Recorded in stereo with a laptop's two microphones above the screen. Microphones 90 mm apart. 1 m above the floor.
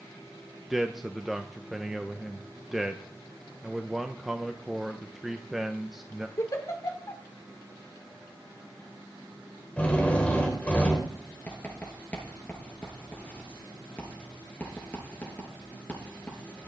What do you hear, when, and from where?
0.7 s a man speaking: 5° right (ahead or behind), 0.6 m
6.4 s a giggle: 40° left (ahead or behind), 1.4 m
9.8 s a drill: 15° left (ahead or behind), 3 m
11.5 s writing: 15° left (ahead or behind), 6 m